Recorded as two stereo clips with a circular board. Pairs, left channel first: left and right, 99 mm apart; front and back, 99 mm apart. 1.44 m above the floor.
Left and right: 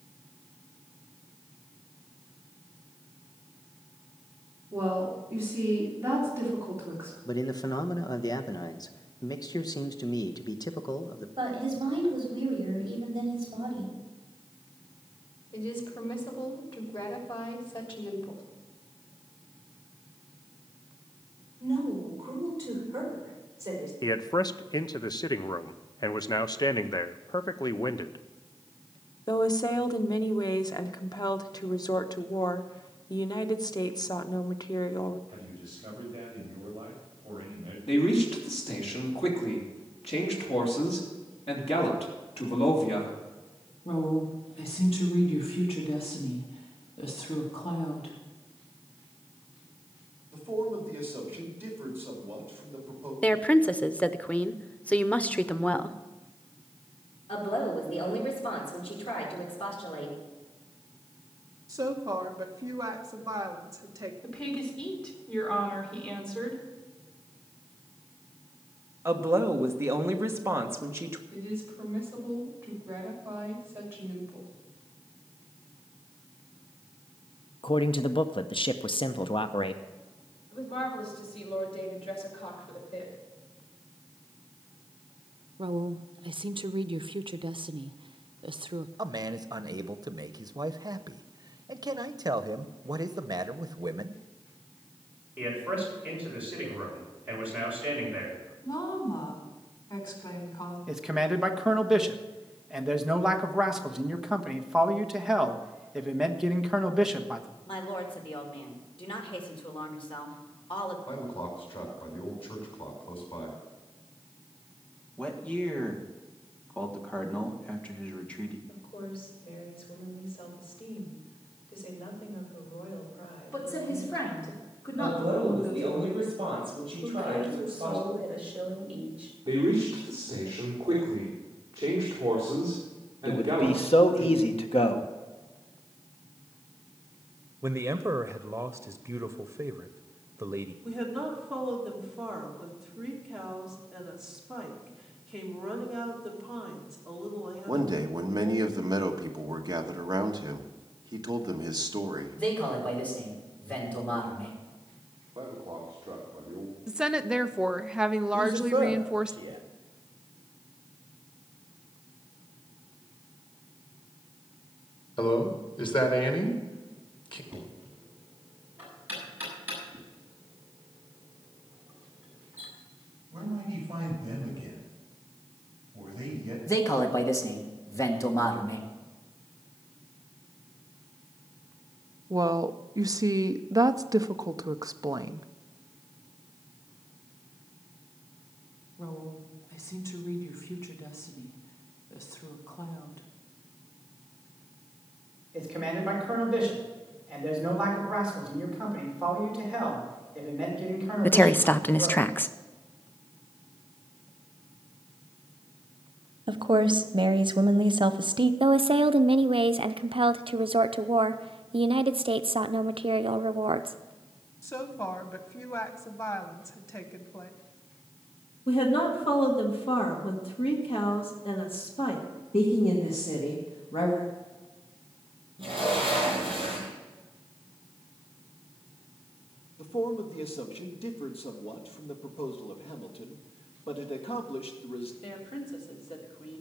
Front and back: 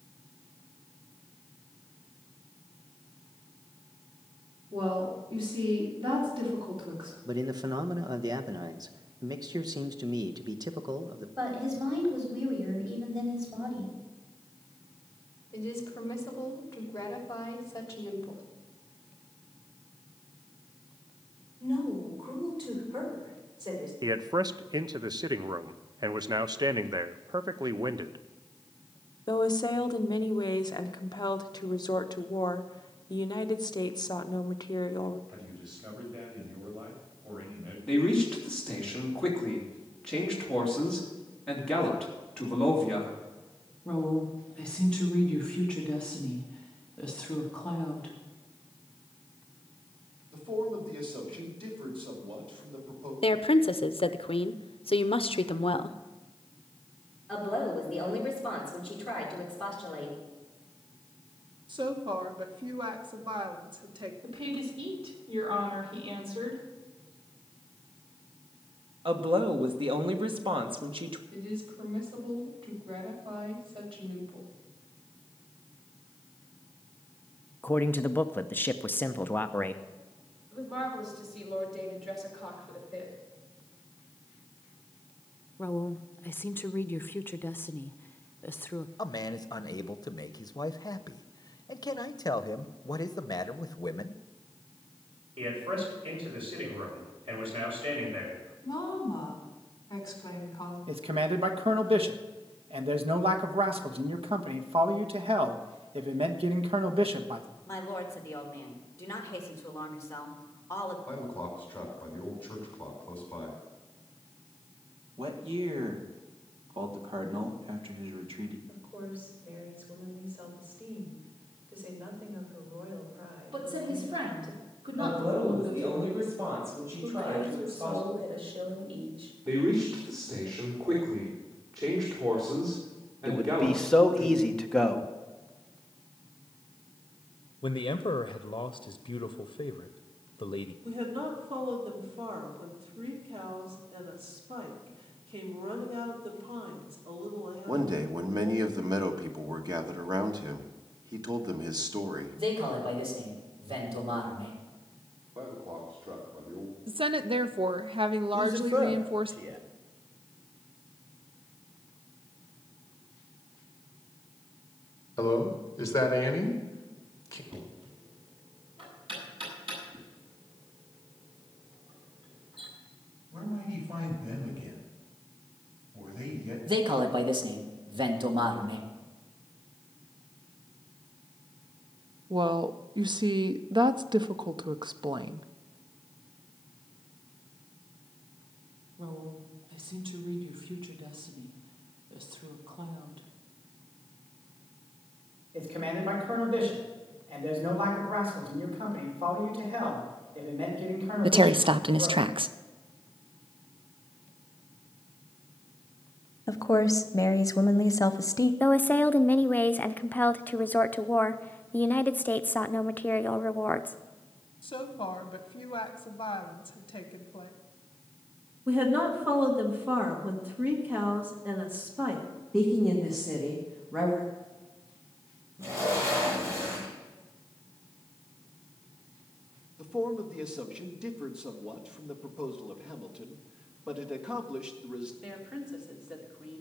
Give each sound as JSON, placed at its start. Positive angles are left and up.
{"t": 4.7, "sound": "a woman speaking", "azimuth_deg": -155, "distance_m": 3.5}
{"t": 7.2, "sound": "a man speaking", "azimuth_deg": 135, "distance_m": 0.9}
{"t": 11.4, "sound": "a woman speaking", "azimuth_deg": -130, "distance_m": 4.5}
{"t": 15.5, "sound": "a woman speaking", "azimuth_deg": 60, "distance_m": 3.0}
{"t": 21.6, "sound": "a woman speaking", "azimuth_deg": -145, "distance_m": 6.0}
{"t": 24.0, "sound": "a man speaking", "azimuth_deg": 135, "distance_m": 0.6}
{"t": 29.3, "sound": "a woman speaking", "azimuth_deg": 45, "distance_m": 0.9}
{"t": 35.3, "sound": "a man speaking", "azimuth_deg": -135, "distance_m": 6.5}
{"t": 37.9, "sound": "a man speaking", "azimuth_deg": 80, "distance_m": 3.0}
{"t": 43.9, "sound": "a woman speaking", "azimuth_deg": 80, "distance_m": 2.5}
{"t": 50.3, "sound": "a man speaking", "azimuth_deg": -155, "distance_m": 4.5}
{"t": 53.2, "sound": "a woman speaking", "azimuth_deg": 15, "distance_m": 0.7}
{"t": 57.3, "sound": "a woman speaking", "azimuth_deg": 85, "distance_m": 5.5}
{"t": 61.7, "sound": "a woman speaking", "azimuth_deg": -145, "distance_m": 1.5}
{"t": 64.2, "sound": "a woman speaking", "azimuth_deg": 170, "distance_m": 3.5}
{"t": 69.0, "sound": "a woman speaking", "azimuth_deg": -155, "distance_m": 1.3}
{"t": 71.3, "sound": "a woman speaking", "azimuth_deg": -155, "distance_m": 5.5}
{"t": 77.6, "sound": "a man speaking", "azimuth_deg": 70, "distance_m": 0.6}
{"t": 80.5, "sound": "a woman speaking", "azimuth_deg": 90, "distance_m": 5.0}
{"t": 85.6, "sound": "a woman speaking", "azimuth_deg": -65, "distance_m": 0.6}
{"t": 89.0, "sound": "a man speaking", "azimuth_deg": -45, "distance_m": 0.7}
{"t": 95.4, "sound": "a man speaking", "azimuth_deg": -165, "distance_m": 7.0}
{"t": 98.6, "sound": "a woman speaking", "azimuth_deg": 55, "distance_m": 4.0}
{"t": 100.9, "sound": "a man speaking", "azimuth_deg": -175, "distance_m": 1.2}
{"t": 107.7, "sound": "a woman speaking", "azimuth_deg": 60, "distance_m": 2.5}
{"t": 111.1, "sound": "a man speaking", "azimuth_deg": 70, "distance_m": 5.5}
{"t": 115.2, "sound": "a man speaking", "azimuth_deg": 165, "distance_m": 2.0}
{"t": 118.7, "sound": "a woman speaking", "azimuth_deg": 105, "distance_m": 6.0}
{"t": 123.5, "sound": "a woman speaking", "azimuth_deg": 150, "distance_m": 3.5}
{"t": 125.0, "sound": "a woman speaking", "azimuth_deg": -120, "distance_m": 7.5}
{"t": 127.0, "sound": "a woman speaking", "azimuth_deg": -165, "distance_m": 4.0}
{"t": 129.4, "sound": "a man speaking", "azimuth_deg": -140, "distance_m": 3.5}
{"t": 133.2, "sound": "a man speaking", "azimuth_deg": 85, "distance_m": 1.3}
{"t": 137.6, "sound": "a man speaking", "azimuth_deg": -25, "distance_m": 0.6}
{"t": 140.8, "sound": "a woman speaking", "azimuth_deg": -175, "distance_m": 3.5}
{"t": 147.7, "sound": "a man speaking", "azimuth_deg": -135, "distance_m": 1.3}
{"t": 152.4, "sound": "a man speaking", "azimuth_deg": 165, "distance_m": 5.0}
{"t": 155.3, "sound": "a man speaking", "azimuth_deg": -140, "distance_m": 2.5}
{"t": 156.9, "sound": "a woman speaking", "azimuth_deg": -170, "distance_m": 0.6}
{"t": 158.3, "sound": "a man speaking", "azimuth_deg": -130, "distance_m": 1.9}
{"t": 165.2, "sound": "a man speaking", "azimuth_deg": 55, "distance_m": 2.0}
{"t": 167.5, "sound": "knocking", "azimuth_deg": -160, "distance_m": 7.5}
{"t": 173.3, "sound": "a man speaking", "azimuth_deg": -140, "distance_m": 7.5}
{"t": 176.7, "sound": "a man speaking", "azimuth_deg": 145, "distance_m": 1.7}
{"t": 182.3, "sound": "a woman speaking", "azimuth_deg": -140, "distance_m": 0.6}
{"t": 189.0, "sound": "a woman speaking", "azimuth_deg": 150, "distance_m": 2.0}
{"t": 195.5, "sound": "a man speaking", "azimuth_deg": -170, "distance_m": 6.0}
{"t": 201.2, "sound": "a woman speaking", "azimuth_deg": 160, "distance_m": 0.6}
{"t": 206.5, "sound": "a woman speaking", "azimuth_deg": -55, "distance_m": 0.7}
{"t": 208.6, "sound": "a woman speaking", "azimuth_deg": -70, "distance_m": 0.5}
{"t": 214.6, "sound": "a woman speaking", "azimuth_deg": 30, "distance_m": 1.3}
{"t": 218.7, "sound": "a woman speaking", "azimuth_deg": 110, "distance_m": 1.8}
{"t": 222.5, "sound": "a woman speaking", "azimuth_deg": 90, "distance_m": 2.0}
{"t": 225.6, "sound": "a sliding door", "azimuth_deg": -120, "distance_m": 7.5}
{"t": 229.8, "sound": "a man speaking", "azimuth_deg": 100, "distance_m": 1.7}
{"t": 235.2, "sound": "a woman speaking", "azimuth_deg": 100, "distance_m": 3.0}